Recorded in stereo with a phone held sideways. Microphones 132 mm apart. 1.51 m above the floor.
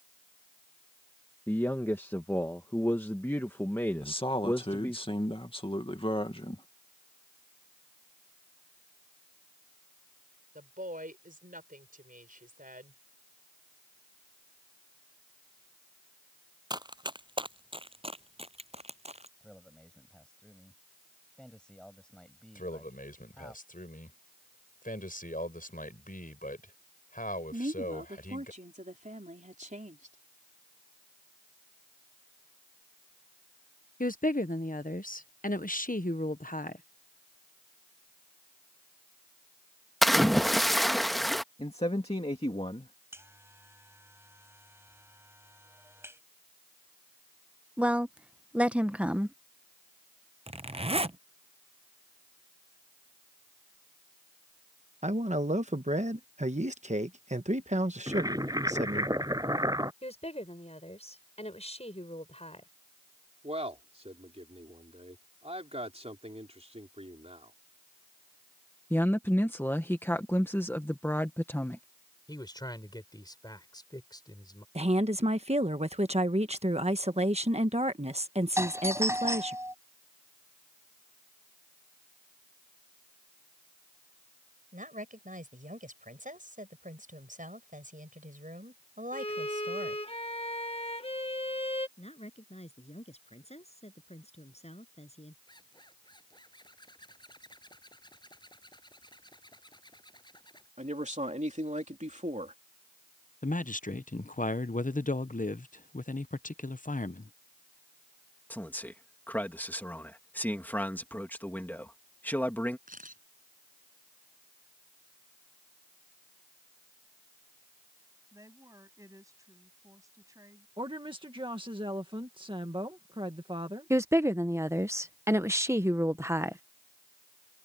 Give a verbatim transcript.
The youngest of all, who was the beautiful maiden, Solitude was to be... seemed absolutely virgin. The boy is nothing to me, she said. Thrill of amazement passed through me. Fantasy all this might be. Thrill of amazement how? passed through me. Fantasy all this might be, but how, if Maybe so, all the had he... fortunes of the family had changed. He was bigger than the others, and it was she who ruled the hive. In seventeen eighty-one... Well, let him come. I want a loaf of bread, a yeast cake, and three pounds of sugar, said me. He was bigger than the others, and it was she who ruled the hive. Well, said McGivney one day, I've got something interesting for you now. Beyond the peninsula, he caught glimpses of the broad Potomac. He was trying to get these facts fixed in his mind. The hand is my feeler with which I reach through isolation and darkness and seize every pleasure. Not recognize the youngest princess? Said the prince to himself as he entered his room. A likely story. Not recognize the youngest princess? Said the prince to himself as he... I never saw anything like it before. The magistrate inquired whether the dog lived with any particular fireman. Excellency, cried the cicerone, seeing Franz approach the window. Shall I bring... They were, it is true, forced to trade. Order Mister Joss's elephant, Sambo, cried the father. He was bigger than the others, and it was she who ruled the hive.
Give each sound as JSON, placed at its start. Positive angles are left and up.
{"t": 1.5, "sound": "a man speaking", "side_deg": 15}
{"t": 4.0, "sound": "a man speaking", "side_deg": 40}
{"t": 10.6, "sound": "a woman speaking", "side_deg": -90}
{"t": 16.7, "sound": "running footsteps", "side_deg": -30}
{"t": 19.4, "sound": "a man speaking", "side_deg": 5}
{"t": 22.6, "sound": "a man speaking", "side_deg": 85}
{"t": 27.5, "sound": "a woman speaking", "side_deg": -65}
{"t": 34.0, "sound": "a woman speaking", "side_deg": 80}
{"t": 40.0, "sound": "a splash", "side_deg": 0}
{"t": 41.6, "sound": "a man speaking", "side_deg": 45}
{"t": 43.1, "sound": "a buzzer", "side_deg": -20}
{"t": 47.8, "sound": "a woman speaking", "side_deg": -10}
{"t": 50.5, "sound": "a zipper", "side_deg": -45}
{"t": 55.0, "sound": "a man speaking", "side_deg": -60}
{"t": 58.1, "sound": "boiling", "side_deg": -25}
{"t": 60.0, "sound": "a woman speaking", "side_deg": 50}
{"t": 63.4, "sound": "a man speaking", "side_deg": -50}
{"t": 68.9, "sound": "a woman speaking", "side_deg": 15}
{"t": 72.3, "sound": "a man speaking", "side_deg": 30}
{"t": 74.8, "sound": "a woman speaking", "side_deg": -50}
{"t": 78.6, "sound": "a doorbell", "side_deg": -20}
{"t": 84.7, "sound": "a woman speaking", "side_deg": -70}
{"t": 89.1, "sound": "a violin", "side_deg": 45}
{"t": 92.0, "sound": "a woman speaking", "side_deg": 50}
{"t": 95.5, "sound": "a zipper", "side_deg": 35}
{"t": 100.8, "sound": "a man speaking", "side_deg": -60}
{"t": 103.4, "sound": "a man speaking", "side_deg": 70}
{"t": 108.5, "sound": "a man speaking", "side_deg": 10}
{"t": 112.9, "sound": "a camera shutter", "side_deg": -80}
{"t": 118.3, "sound": "a woman speaking", "side_deg": -25}
{"t": 120.8, "sound": "a woman speaking", "side_deg": -35}
{"t": 123.9, "sound": "a woman speaking", "side_deg": -20}